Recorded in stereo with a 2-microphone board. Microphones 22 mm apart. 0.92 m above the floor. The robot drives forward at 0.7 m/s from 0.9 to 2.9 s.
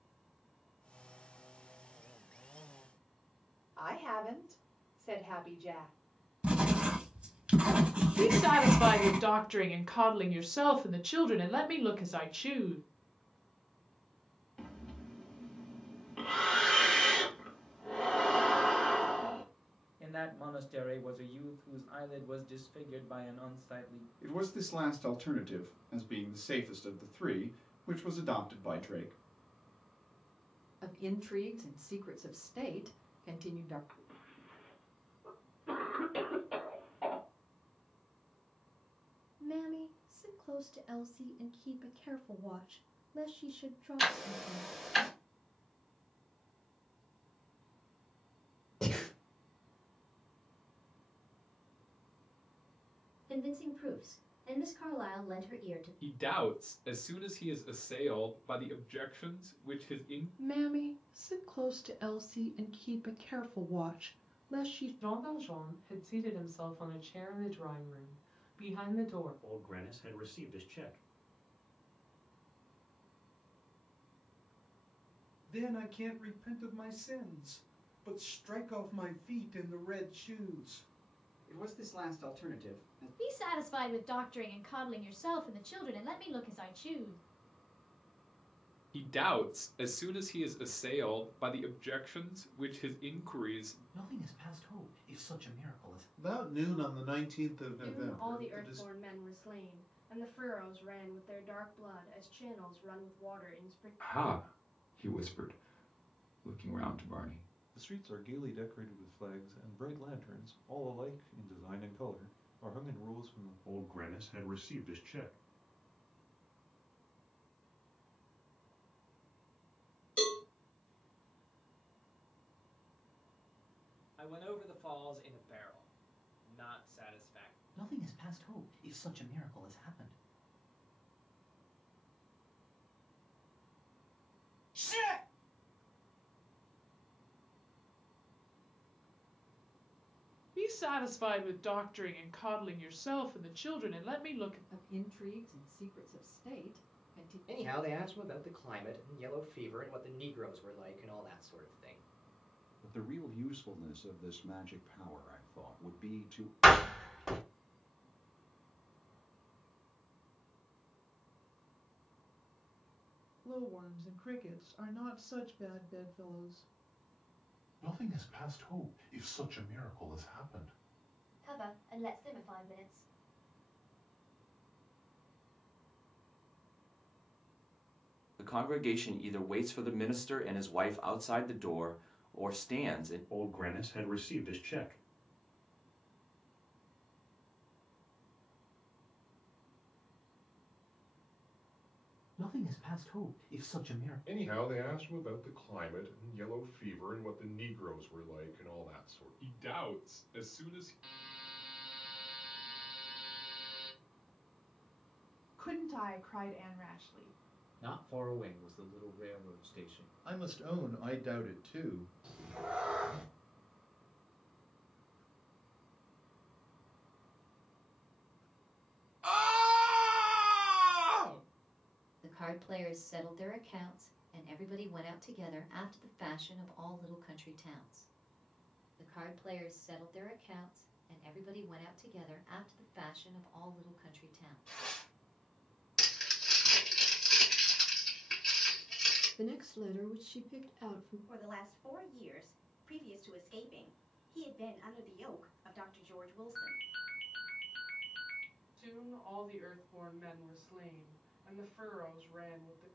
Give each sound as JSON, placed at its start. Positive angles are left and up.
{"t": 3.8, "sound": "a woman speaking", "side_deg": -5, "distance_m": 1.7}
{"t": 6.4, "sound": "writing", "side_deg": -60, "distance_m": 0.6}
{"t": 8.2, "sound": "a woman speaking", "side_deg": -20, "distance_m": 0.6}
{"t": 14.6, "sound": "breathing", "side_deg": 20, "distance_m": 1.0}
{"t": 20.0, "sound": "a man speaking", "side_deg": -5, "distance_m": 0.9}
{"t": 24.2, "sound": "a man speaking", "side_deg": 20, "distance_m": 0.9}
{"t": 30.8, "sound": "a woman speaking", "side_deg": -20, "distance_m": 0.8}
{"t": 33.9, "sound": "a cough", "side_deg": 5, "distance_m": 1.0}
{"t": 39.4, "sound": "a woman speaking", "side_deg": -25, "distance_m": 0.5}
{"t": 44.0, "sound": "ticking", "side_deg": 0, "distance_m": 0.8}
{"t": 48.8, "sound": "breathing", "side_deg": 20, "distance_m": 0.7}
{"t": 53.3, "sound": "a woman speaking", "side_deg": -40, "distance_m": 1.7}
{"t": 56.0, "sound": "a man speaking", "side_deg": 45, "distance_m": 0.8}
{"t": 60.4, "sound": "a woman speaking", "side_deg": -40, "distance_m": 0.5}
{"t": 65.0, "sound": "a woman speaking", "side_deg": 20, "distance_m": 1.5}
{"t": 69.4, "sound": "a man speaking", "side_deg": 20, "distance_m": 1.0}
{"t": 75.5, "sound": "a man speaking", "side_deg": -20, "distance_m": 1.9}
{"t": 81.5, "sound": "a man speaking", "side_deg": 10, "distance_m": 2.0}
{"t": 83.2, "sound": "a woman speaking", "side_deg": 35, "distance_m": 0.9}
{"t": 88.9, "sound": "a man speaking", "side_deg": 0, "distance_m": 0.5}
{"t": 93.9, "sound": "a man speaking", "side_deg": -35, "distance_m": 1.3}
{"t": 96.2, "sound": "a man speaking", "side_deg": 0, "distance_m": 1.0}
{"t": 97.8, "sound": "a woman speaking", "side_deg": 50, "distance_m": 1.0}
{"t": 104.0, "sound": "a man speaking", "side_deg": 75, "distance_m": 0.9}
{"t": 107.8, "sound": "a man speaking", "side_deg": 15, "distance_m": 0.7}
{"t": 113.7, "sound": "a man speaking", "side_deg": -35, "distance_m": 1.0}
{"t": 120.2, "sound": "a cowbell", "side_deg": 60, "distance_m": 1.4}
{"t": 124.2, "sound": "a man speaking", "side_deg": 30, "distance_m": 1.0}
{"t": 127.8, "sound": "a man speaking", "side_deg": 20, "distance_m": 0.7}
{"t": 134.8, "sound": "a shout", "side_deg": 60, "distance_m": 1.1}
{"t": 140.6, "sound": "a woman speaking", "side_deg": 5, "distance_m": 0.6}
{"t": 144.7, "sound": "a woman speaking", "side_deg": 40, "distance_m": 1.4}
{"t": 147.5, "sound": "a man speaking", "side_deg": -25, "distance_m": 0.8}
{"t": 152.8, "sound": "a man speaking", "side_deg": 40, "distance_m": 0.8}
{"t": 156.6, "sound": "a door slam", "side_deg": 10, "distance_m": 1.9}
{"t": 163.4, "sound": "a woman speaking", "side_deg": -10, "distance_m": 0.8}
{"t": 167.8, "sound": "a man speaking", "side_deg": -5, "distance_m": 1.9}
{"t": 171.4, "sound": "a woman speaking", "side_deg": 5, "distance_m": 2.0}
{"t": 178.4, "sound": "a man speaking", "side_deg": 15, "distance_m": 0.6}
{"t": 183.3, "sound": "a man speaking", "side_deg": 45, "distance_m": 1.2}
{"t": 192.4, "sound": "a man speaking", "side_deg": 35, "distance_m": 0.6}
{"t": 194.3, "sound": "a man speaking", "side_deg": 80, "distance_m": 1.2}
{"t": 199.4, "sound": "a man speaking", "side_deg": 0, "distance_m": 1.3}
{"t": 201.0, "sound": "a buzzer", "side_deg": -35, "distance_m": 1.0}
{"t": 205.6, "sound": "a woman speaking", "side_deg": 30, "distance_m": 0.7}
{"t": 207.8, "sound": "a man speaking", "side_deg": -30, "distance_m": 0.9}
{"t": 210.2, "sound": "a man speaking", "side_deg": -40, "distance_m": 0.7}
{"t": 212.2, "sound": "a cat meowing", "side_deg": -45, "distance_m": 0.6}
{"t": 219.2, "sound": "a scream", "side_deg": -50, "distance_m": 0.7}
{"t": 222.2, "sound": "a woman speaking", "side_deg": -5, "distance_m": 0.9}
{"t": 229.0, "sound": "a woman speaking", "side_deg": -30, "distance_m": 1.1}
{"t": 234.7, "sound": "tearing paper", "side_deg": 40, "distance_m": 0.7}
{"t": 236.0, "sound": "crumpling", "side_deg": 15, "distance_m": 1.2}
{"t": 239.4, "sound": "a woman speaking", "side_deg": -30, "distance_m": 0.5}
{"t": 241.3, "sound": "a woman speaking", "side_deg": 0, "distance_m": 2.0}
{"t": 246.6, "sound": "a ringtone", "side_deg": 5, "distance_m": 0.8}
{"t": 248.8, "sound": "a woman speaking", "side_deg": -35, "distance_m": 1.7}